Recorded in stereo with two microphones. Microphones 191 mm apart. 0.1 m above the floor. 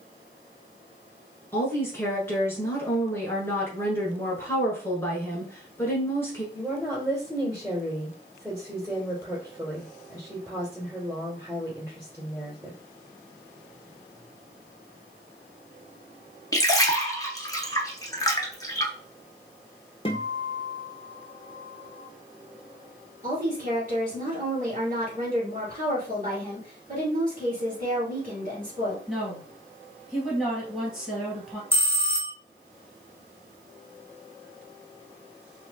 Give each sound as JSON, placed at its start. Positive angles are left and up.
{"t": 1.5, "sound": "a woman speaking", "side_deg": 10, "distance_m": 1.6}
{"t": 6.5, "sound": "a woman speaking", "side_deg": -10, "distance_m": 1.7}
{"t": 16.5, "sound": "a splash", "side_deg": 20, "distance_m": 0.9}
{"t": 20.1, "sound": "a guitar", "side_deg": 30, "distance_m": 0.9}
{"t": 23.2, "sound": "a woman speaking", "side_deg": -45, "distance_m": 2.0}
{"t": 29.1, "sound": "a woman speaking", "side_deg": -5, "distance_m": 1.8}
{"t": 31.7, "sound": "a bell", "side_deg": 30, "distance_m": 0.9}